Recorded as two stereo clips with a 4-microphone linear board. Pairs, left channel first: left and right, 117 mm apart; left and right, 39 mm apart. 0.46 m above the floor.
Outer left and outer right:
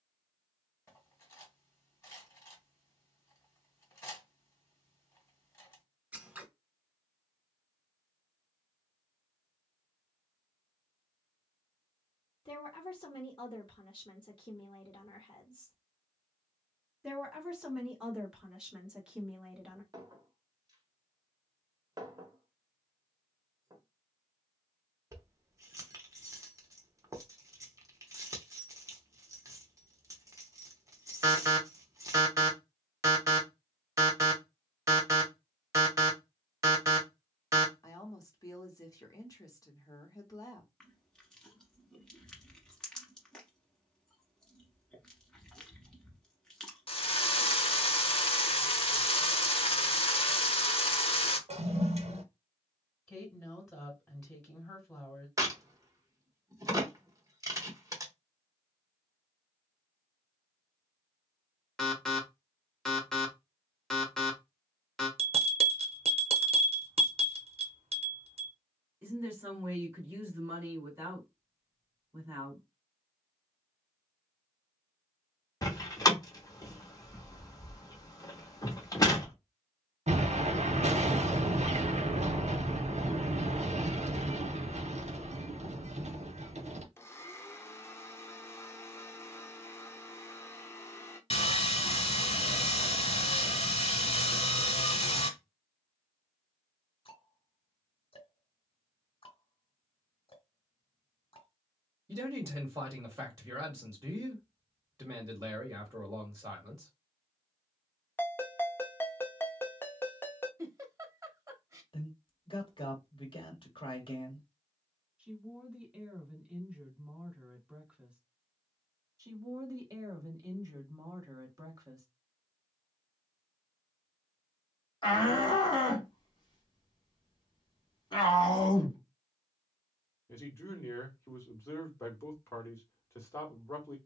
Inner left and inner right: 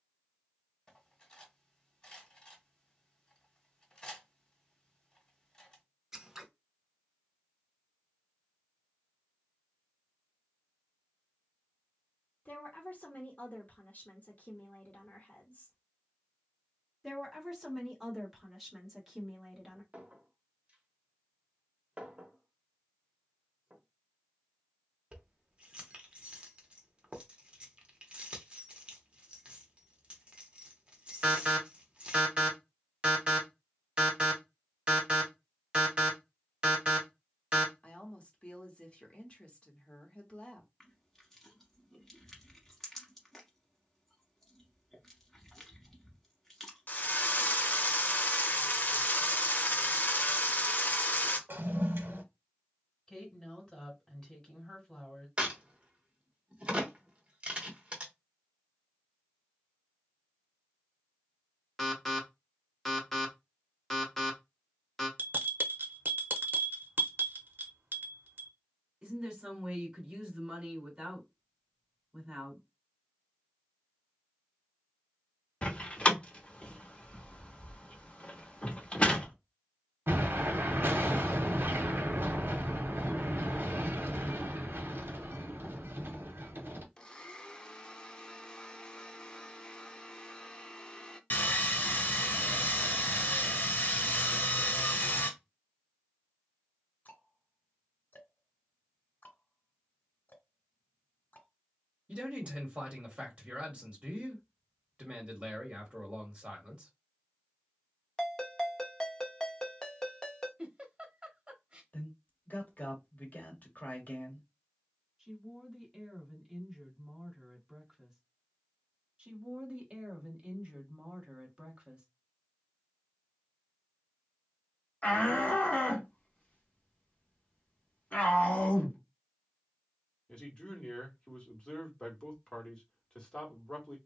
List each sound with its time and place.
0.9 s cutlery clinking: 20° left (ahead or behind), 1.4 m
6.1 s scissors: 15° right (ahead or behind), 0.7 m
12.4 s a woman speaking: 40° left (ahead or behind), 0.9 m
17.0 s a woman speaking: 5° right (ahead or behind), 1.2 m
19.9 s a clink: 35° right (ahead or behind), 0.8 m
25.1 s keys jangling: 25° right (ahead or behind), 0.7 m
31.2 s an alarm: 25° right (ahead or behind), 1.6 m
37.8 s a woman speaking: 30° left (ahead or behind), 1.0 m
40.8 s crushing: 5° left (ahead or behind), 1.0 m
46.9 s a drill: 50° left (ahead or behind), 0.6 m
51.5 s a toilet flushing: 65° right (ahead or behind), 0.6 m
53.1 s a woman speaking: 10° left (ahead or behind), 1.8 m
55.4 s a crack: 30° right (ahead or behind), 0.9 m
61.8 s an alarm: 5° left (ahead or behind), 1.1 m
65.2 s a bell: 55° right (ahead or behind), 0.6 m
69.0 s a woman speaking: 20° right (ahead or behind), 1.8 m
75.6 s a door slam: 30° left (ahead or behind), 0.8 m
80.1 s an explosion: 75° right (ahead or behind), 0.6 m
87.0 s a blender: 20° left (ahead or behind), 0.5 m
91.3 s sawing: 60° left (ahead or behind), 1.1 m
97.0 s ticking: 50° left (ahead or behind), 1.2 m
102.1 s a man speaking: 30° right (ahead or behind), 1.1 m
108.2 s a ringtone: 20° left (ahead or behind), 0.6 m
110.6 s a giggle: 25° right (ahead or behind), 0.7 m
111.9 s a man speaking: 45° left (ahead or behind), 1.0 m
115.2 s a woman speaking: 10° right (ahead or behind), 1.6 m
119.2 s a woman speaking: 30° right (ahead or behind), 1.0 m
125.0 s a shout: 40° left (ahead or behind), 1.4 m
130.3 s a man speaking: 25° left (ahead or behind), 1.2 m